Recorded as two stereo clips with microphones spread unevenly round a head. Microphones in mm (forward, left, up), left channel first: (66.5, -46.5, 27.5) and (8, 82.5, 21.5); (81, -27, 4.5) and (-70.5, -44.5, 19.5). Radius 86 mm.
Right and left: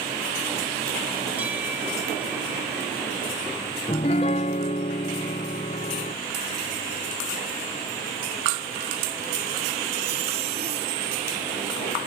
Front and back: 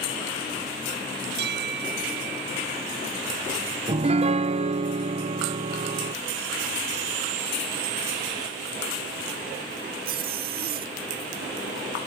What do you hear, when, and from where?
1.4 s a bell: 165° right
3.9 s a piano: 125° right
10.1 s a zipper: 170° left